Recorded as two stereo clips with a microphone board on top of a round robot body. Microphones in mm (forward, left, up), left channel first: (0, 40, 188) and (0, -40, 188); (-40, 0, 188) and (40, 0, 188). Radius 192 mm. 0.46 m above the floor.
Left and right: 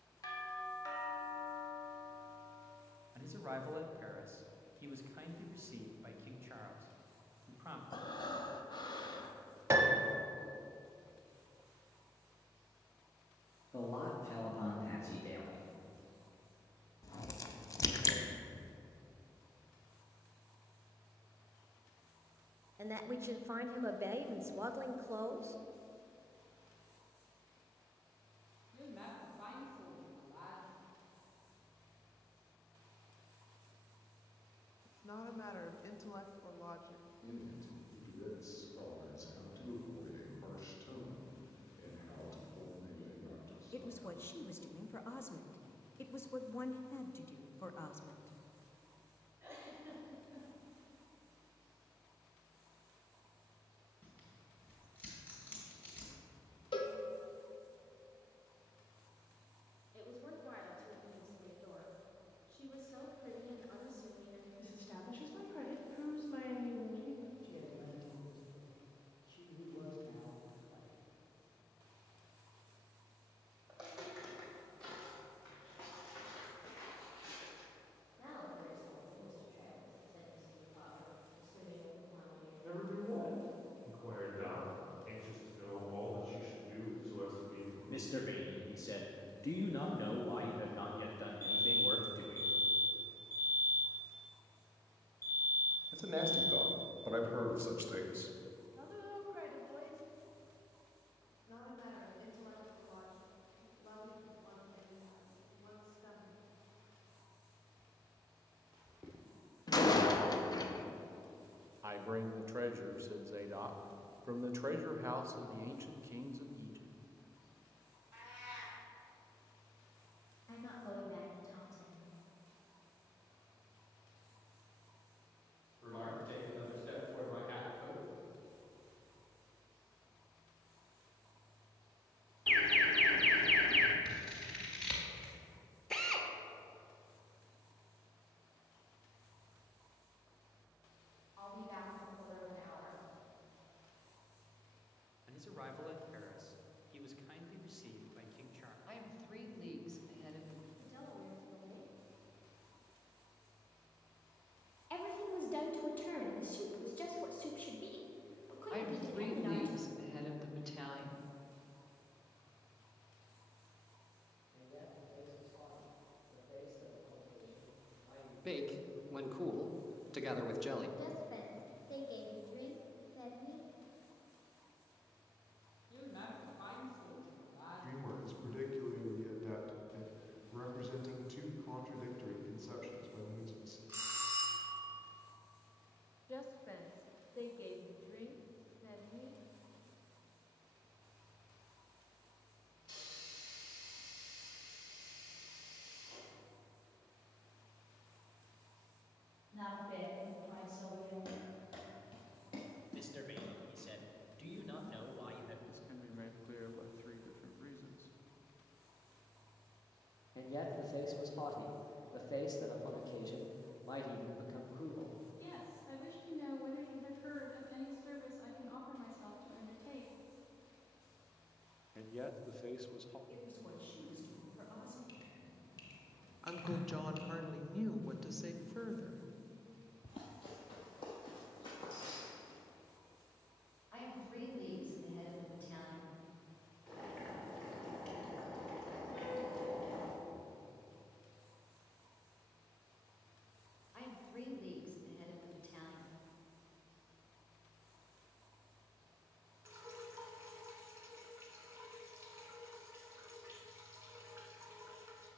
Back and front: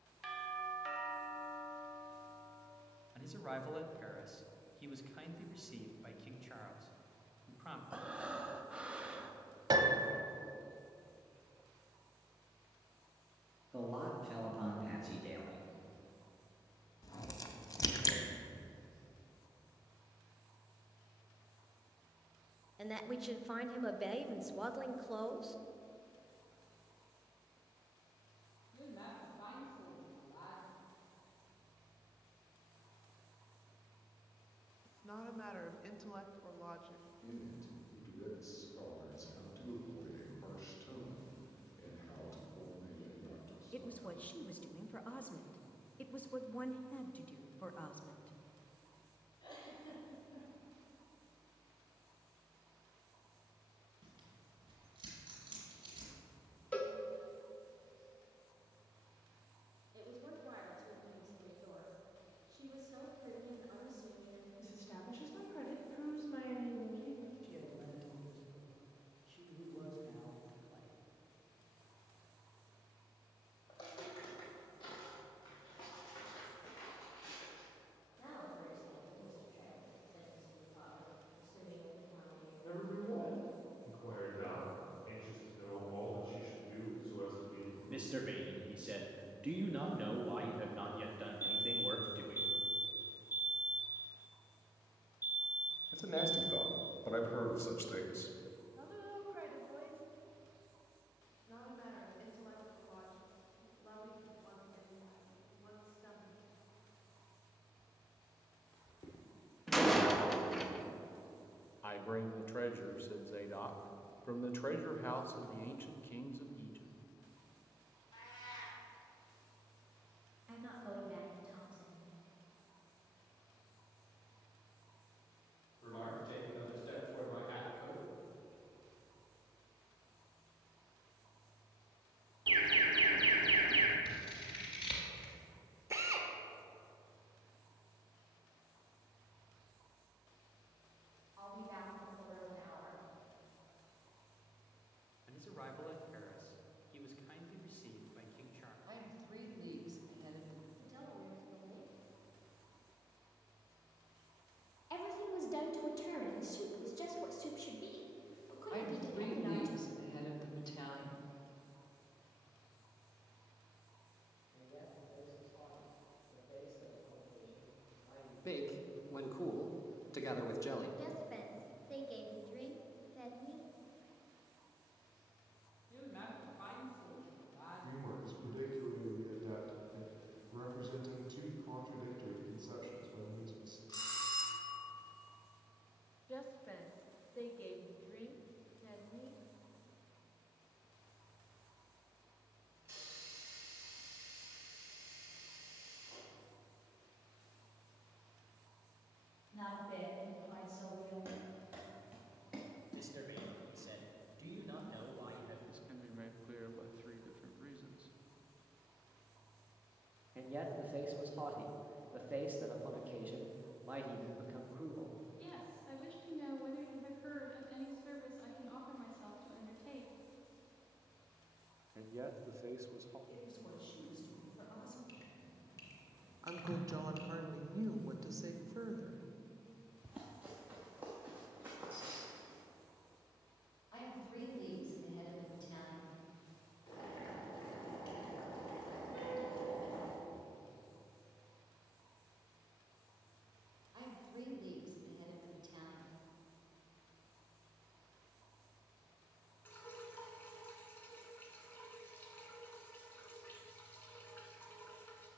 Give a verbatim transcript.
On his arrival at Paris, he was kindly received by King Charles, who promptly The lot fell upon Patsy Daly. And that we should find him a babe in swaddling clothes? You'll not find him, lad. It's not a matter of intellect or logic. In it, the cadet scholars how to avoid a harsh tone and how to formulate doctors. It was what she was doing for Osmond. It was what one had to do for Osmond. It was worthwhile to admit Miss Thorpe. She was so pretty and unassuming and this establishes my credit, proves my amenability. She had plenty of wisdom. She was now a clay. Now for example, Mister Trent, said Mister Potter, assuming a profoundly Everybody what? Inquired John, anxious to know all that she should do so as to be Mister Bainey, he said, do you not know why you have not yet done anything worth doing? It's a nasty thought, but I've heard of such things. Another little credit, boys. It's not a matter of intellect or logic. Love you for one anyhow, one stomach. I bring the treasure, said Zadok, from the treasure house of the ancient kings of Egypt. I'm not going back to Taunton. Bernard, take another step toward my hat and coat. I'll be back in a quarter of an hour. On his arrival at Paris, he was kindly received by King Charles. I am three leagues ahead of you. The Delawares will be. Everything was done to a turn, and the soup was just what soup should be. But couldn't I am be three leagues on ahead of the battalion. And yet the face was fine. The face that on occasion might bake when cool, together with jelly. Just then, they gave me drink, fed me. You'll not find soldier, lad. Three words particularly adapted to representing two contradictory conceptions of intimacy. Just fence. They gave me drink, fed me. Not a bit, and quite so real. Mister Bainey, he said, do you not know why you have... This can be made clear by three different reasons. And yet the face was haughty, the face that upon occasion might even become cruel. Yes, I wish to know whether you have heard of any service I can offer myself to undertake. And yet the face was haughty. It was what she was doing for Osmond. Uncle John hardly knew what to say further. I am three leagues ahead of the battalion. I am three leagues ahead of the battalion.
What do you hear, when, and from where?
0.2 s a doorbell: 90° left, 2 m
3.1 s a man speaking: 85° right, 1.0 m
7.9 s breathing: 75° left, 0.7 m
9.7 s a piano: 35° right, 0.7 m
13.7 s a man speaking: 90° left, 1.5 m
17.0 s a crack: 135° left, 0.6 m
22.8 s a woman speaking: 85° right, 0.7 m
28.7 s a woman speaking: 175° left, 1.4 m
34.9 s a woman speaking: 100° left, 0.8 m
37.2 s a man speaking: 135° left, 1.8 m
43.7 s a woman speaking: 120° left, 0.9 m
49.4 s a giggle: 160° right, 3 m
54.0 s tearing paper: 20° left, 2 m
56.7 s a cowbell: 105° left, 0.8 m
59.9 s a woman speaking: 20° left, 1.3 m
64.6 s a woman speaking: 150° left, 1.6 m
67.4 s a man speaking: 90° left, 1.8 m
73.7 s footsteps: 165° right, 2 m; by 77.7 s 140° left, 4 m
78.2 s a woman speaking: 140° left, 2.5 m
82.6 s a man speaking: 175° left, 2 m
87.9 s a man speaking: 70° left, 1.0 m
91.4 s a fire alarm: 55° left, 2.5 m
95.9 s a man speaking: 140° right, 1.2 m
98.8 s a woman speaking: 30° right, 1.2 m
101.3 s a woman speaking: 115° left, 2.5 m
107.8 s footsteps: 105° right, 0.6 m; by 109.3 s 170° right, 1.2 m
109.7 s a door slam: 95° left, 0.8 m
111.8 s a man speaking: 130° right, 0.8 m
118.1 s a cat meowing: 160° right, 2 m
120.5 s a woman speaking: 70° left, 1.6 m
125.8 s a man speaking: 160° left, 3 m
132.5 s an alarm: 10° left, 1.0 m
134.1 s scissors: 170° left, 0.6 m
135.9 s a drill: 15° left, 1.2 m
141.4 s a woman speaking: 55° left, 3 m
145.3 s a man speaking: 165° right, 1.2 m
148.9 s a woman speaking: 5° left, 1.5 m
150.8 s a woman speaking: 40° left, 1.8 m
154.9 s a woman speaking: 155° left, 1.9 m
158.7 s a woman speaking: 175° left, 1.6 m
164.5 s a man speaking: 140° left, 2.5 m
168.4 s a man speaking: 175° right, 1.0 m
171.0 s a woman speaking: 100° left, 1.5 m
175.9 s a woman speaking: 115° left, 1.4 m
177.8 s a man speaking: straight ahead, 1.7 m
183.9 s a bell: 155° right, 2 m
186.3 s a woman speaking: 130° left, 1.1 m
192.8 s a hiss: 60° left, 1.9 m
199.5 s a woman speaking: 135° left, 3 m
201.2 s running footsteps: 65° left, 1.8 m; by 203.9 s 155° right, 1.1 m
202.9 s a man speaking: 5° left, 1.5 m
205.7 s a man speaking: 60° left, 0.9 m
210.3 s a man speaking: 70° left, 1.3 m
215.4 s a woman speaking: 115° left, 1.5 m
221.9 s a man speaking: 10° left, 0.7 m
223.3 s a woman speaking: 160° left, 2 m
225.1 s dripping: 130° left, 0.5 m
226.4 s a woman speaking: 5° right, 0.9 m
230.0 s running footsteps: 85° left, 0.5 m; by 232.6 s 70° left, 2 m
233.9 s a woman speaking: 160° left, 2.5 m
236.9 s boiling: 165° left, 2.5 m
239.1 s a piano: 105° left, 2.5 m
243.9 s a woman speaking: 15° left, 1.8 m
249.7 s dripping: 135° right, 1.6 m